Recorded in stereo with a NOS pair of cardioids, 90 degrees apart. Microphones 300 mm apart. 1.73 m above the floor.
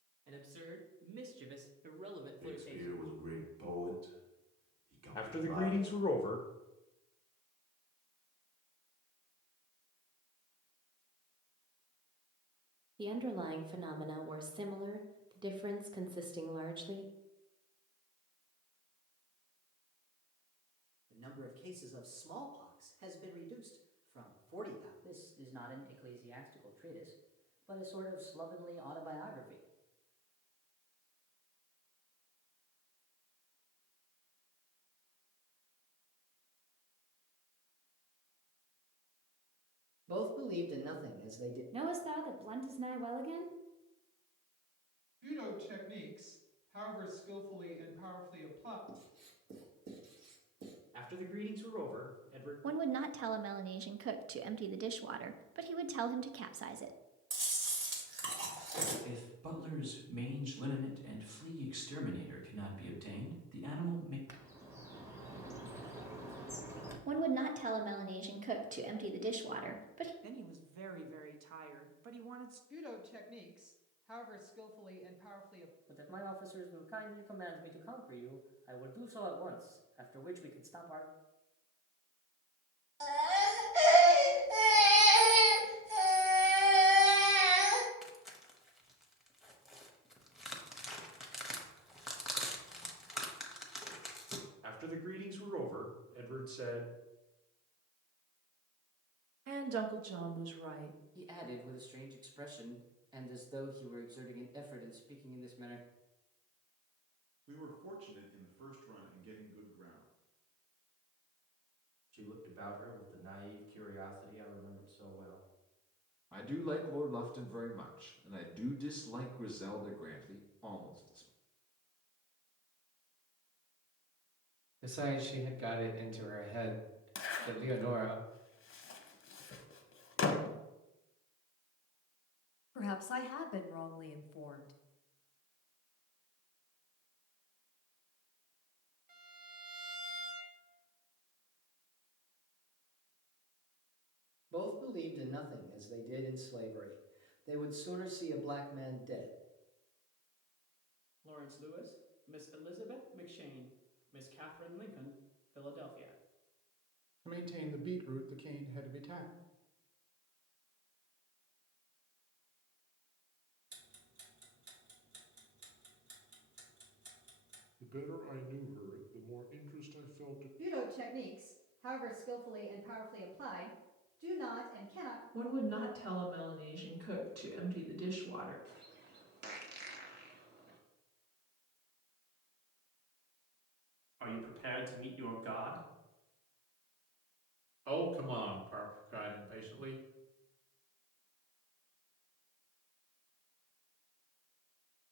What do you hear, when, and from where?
0.3 s a man speaking: 70° right, 1.3 m; by 3.1 s 25° left, 0.7 m
2.4 s a man speaking: 70° right, 1.7 m
5.2 s a man speaking: 15° left, 0.5 m
13.0 s a woman speaking: 15° right, 0.7 m
21.1 s a man speaking: 70° right, 1.4 m
25.0 s a man speaking: 10° right, 1.1 m
40.1 s a man speaking: 65° right, 0.9 m
41.7 s a woman speaking: 20° right, 0.7 m
45.2 s a woman speaking: 35° right, 1.7 m
48.9 s writing: 65° right, 1.3 m
50.9 s a man speaking: 65° right, 1.4 m
52.6 s a woman speaking: 60° right, 0.5 m
57.3 s chewing: 45° right, 1.7 m
59.0 s a man speaking: 65° right, 1.8 m
64.3 s a bird: 10° right, 0.8 m
67.1 s a woman speaking: 30° right, 0.8 m
70.2 s a woman speaking: 65° right, 0.8 m
72.7 s a woman speaking: 5° right, 1.0 m
75.9 s a man speaking: 10° right, 1.1 m
83.0 s a baby crying: 45° right, 1.6 m
88.0 s tearing paper: straight ahead, 0.8 m
94.6 s a man speaking: 55° right, 1.5 m
99.5 s a woman speaking: 65° right, 0.9 m
101.2 s a man speaking: 15° right, 1.2 m
107.5 s a man speaking: 60° right, 1.0 m
112.1 s a man speaking: 70° right, 1.9 m
116.3 s a man speaking: 15° right, 1.4 m
124.8 s a man speaking: 45° right, 1.2 m
127.2 s a zipper: 50° left, 0.7 m
132.8 s a woman speaking: 60° left, 0.6 m
139.1 s a violin: 30° right, 1.1 m
144.5 s a man speaking: 45° right, 1.2 m
151.2 s a woman speaking: 25° right, 1.4 m
157.2 s a man speaking: 20° right, 0.9 m
163.7 s ticking: 60° right, 1.5 m
167.8 s a man speaking: 35° right, 1.0 m
170.6 s a woman speaking: 60° right, 1.0 m
175.3 s a woman speaking: 70° right, 2 m
178.7 s a bird: 40° right, 0.9 m
184.2 s a man speaking: 50° right, 1.7 m
187.9 s a man speaking: 55° right, 1.5 m